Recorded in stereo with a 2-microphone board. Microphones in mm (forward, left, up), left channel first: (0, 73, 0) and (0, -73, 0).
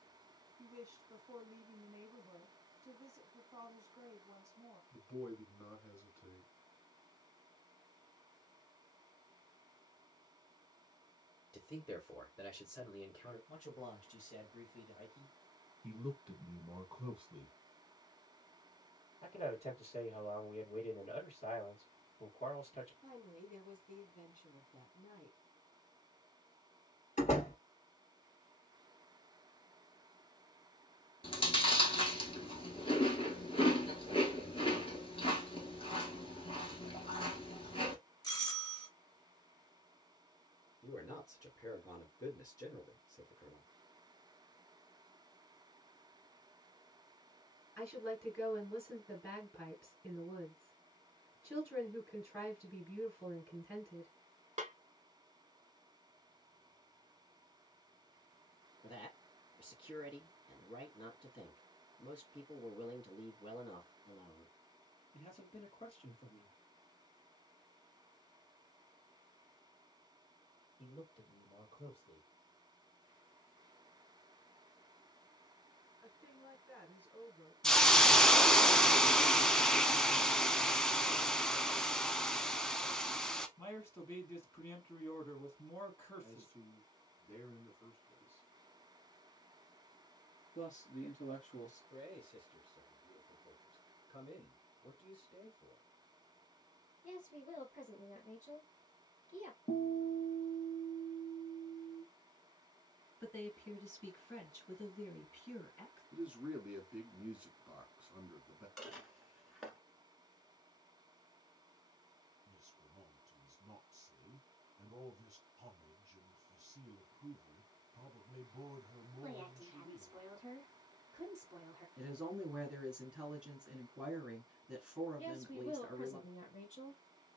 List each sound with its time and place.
0.6 s a woman speaking: 20° right (ahead or behind), 1.1 m
4.9 s a man speaking: 15° left (ahead or behind), 2.0 m
11.5 s a man speaking: 30° left (ahead or behind), 1.6 m
13.5 s a man speaking: 60° left (ahead or behind), 3 m
15.8 s a man speaking: 10° right (ahead or behind), 1.0 m
19.2 s a man speaking: 45° left (ahead or behind), 2 m
23.0 s a woman speaking: 60° left (ahead or behind), 2.5 m
27.2 s a door slam: 55° left (ahead or behind), 2.5 m
31.2 s chewing: 40° left (ahead or behind), 1.1 m
38.2 s a doorbell: 25° left (ahead or behind), 1.5 m
40.8 s a man speaking: 20° left (ahead or behind), 2.5 m
47.8 s a woman speaking: 10° left (ahead or behind), 1.6 m
54.6 s a snare drum: 55° right (ahead or behind), 0.6 m
58.8 s a man speaking: 35° left (ahead or behind), 2.0 m
65.1 s a man speaking: 45° left (ahead or behind), 2.5 m
70.8 s a man speaking: 40° left (ahead or behind), 2.5 m
76.0 s a woman speaking: 10° left (ahead or behind), 1.6 m
77.6 s a hiss: 5° left (ahead or behind), 0.5 m
83.6 s a man speaking: 15° left (ahead or behind), 1.2 m
86.2 s a man speaking: 15° left (ahead or behind), 1.4 m
90.5 s a man speaking: 55° left (ahead or behind), 2 m
91.9 s a man speaking: 35° left (ahead or behind), 2.0 m
97.0 s a woman speaking: 60° left (ahead or behind), 2 m
99.7 s a guitar: 65° left (ahead or behind), 1.5 m
103.2 s a woman speaking: 15° left (ahead or behind), 2 m
106.1 s a man speaking: 10° right (ahead or behind), 1.0 m
108.8 s dishes clattering: centre (ahead or behind), 1.4 m
112.5 s a man speaking: 25° right (ahead or behind), 1.8 m
119.2 s a woman speaking: 20° right (ahead or behind), 1.2 m
122.0 s a woman speaking: 5° right (ahead or behind), 1.5 m
125.2 s a woman speaking: 50° left (ahead or behind), 1.9 m